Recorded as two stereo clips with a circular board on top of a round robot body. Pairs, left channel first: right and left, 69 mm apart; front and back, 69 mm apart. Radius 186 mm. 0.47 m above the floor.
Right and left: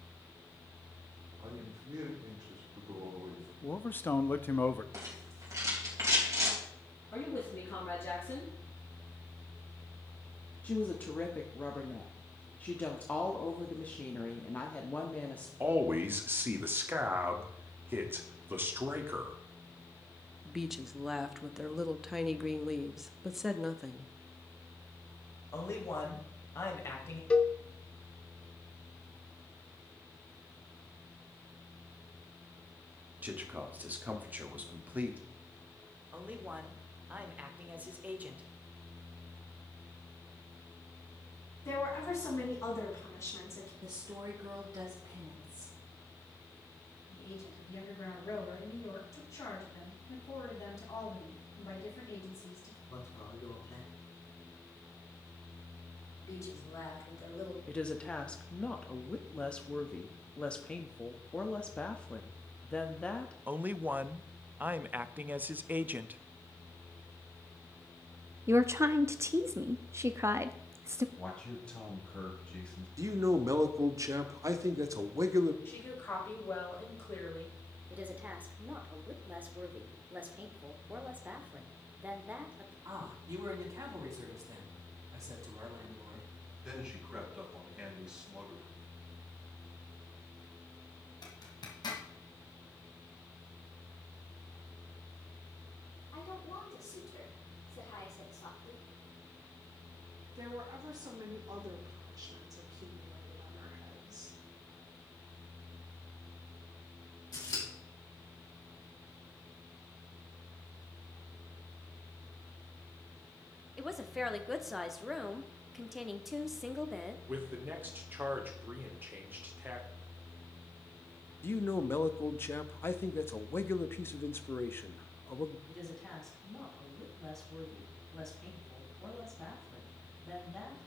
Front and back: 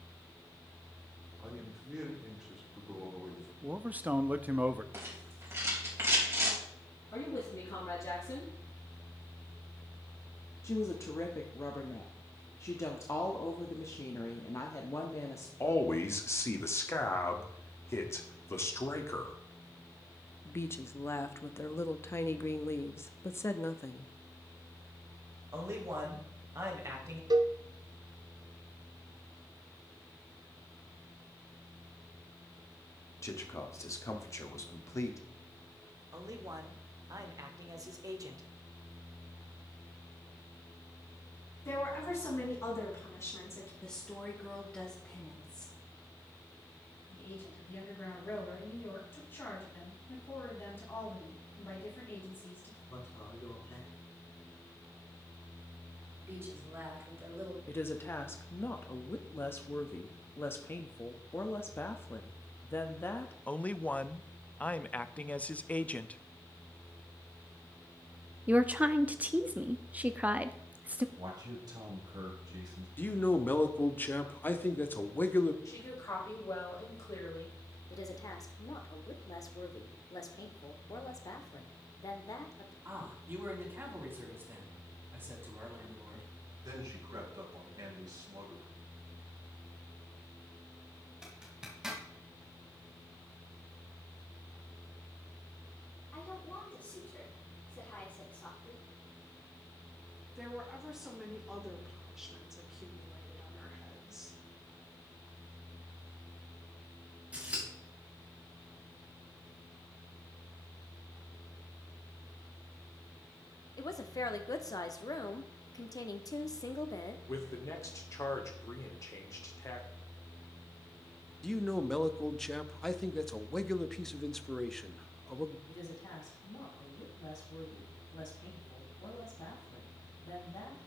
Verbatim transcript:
I am very anxious to go all the way. Wolverstone looked him over. Are you with me, Comrade Jackson? She was a terrific rubberneck. She jumped all over the machinery, and I had one man... Always see the scab hit the striker. Beeches laughed with their little tiny green leaves, but said nothing. Only one. I'm acting... Chichikov's discomfiture was complete. Only one. I'm acting as his agent. There were ever so many other punishments. The story girl does penance. The agent of the Underground Railroad in New York took charge of them and forwarded them to Albany and by different agencies to... What are your plans? Beeches laughed with their little... It is a task not a whit less worthy, less painful, or less baffling than that... Only one. I'm acting as his agent. You're trying to tease me, she cried. Watch your tongue, Kirk, Jason. Do you know Mellick, old chap? I think that's a regular... She could copy well and clearly. It is a task not a whit less worthy, less painful, or less baffling than that of... Ah, you were in the cavalry service then, I said to our landlord. Then she crept up on Andy's slugger. I don't want a suitor, said Hyacinth softly. There were ever so many other punishments accumulated on our heads. It was a fairly good-sized room, containing two single beds. With the next charge, Brian changed tack. Do you know Mellick, old chap? I think that's a regular piece of inspiration. Of a... It is a task not a whit less worthy, less painful, or less baffling than that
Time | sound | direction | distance
1.4 | a man speaking | 105° left | 3 m
3.6 | a man speaking | 130° right | 0.9 m
4.9 | a rattle | 130° left | 4 m
7.1 | a woman speaking | 40° right | 6.5 m
10.6 | a woman speaking | 30° right | 1.6 m
15.6 | a man speaking | 40° left | 1.8 m
20.4 | a woman speaking | 5° left | 1.2 m
25.5 | a man speaking | 140° right | 3 m
27.3 | a cowbell | 165° right | 0.9 m
33.2 | a man speaking | 30° left | 2.0 m
36.1 | a man speaking | 155° left | 2 m
41.6 | a woman speaking | 45° right | 6 m
43.8 | a woman speaking | 75° left | 3.5 m
47.1 | a woman speaking | 55° right | 5.5 m
52.9 | a man speaking | 55° right | 6.5 m
56.2 | a woman speaking | 125° right | 8 m
57.7 | a woman speaking | 25° right | 1.5 m
63.5 | a man speaking | 50° left | 0.8 m
68.5 | a woman speaking | 120° left | 0.9 m
71.2 | a man speaking | 165° right | 4 m
73.0 | a man speaking | 55° left | 1.3 m
75.7 | a woman speaking | 40° right | 3 m
77.9 | a woman speaking | 25° left | 1.8 m
82.8 | a man speaking | 125° left | 4 m
86.6 | a man speaking | 165° left | 4.5 m
91.2 | a zipper | 100° right | 2 m
96.1 | a woman speaking | 70° right | 7 m
100.3 | a woman speaking | 95° left | 2.5 m
107.3 | scissors | 110° right | 6 m
113.8 | a woman speaking | 5° left | 1.5 m
117.3 | a man speaking | 30° left | 2.5 m
121.4 | a man speaking | 80° right | 1.0 m
125.7 | a woman speaking | 10° right | 5.5 m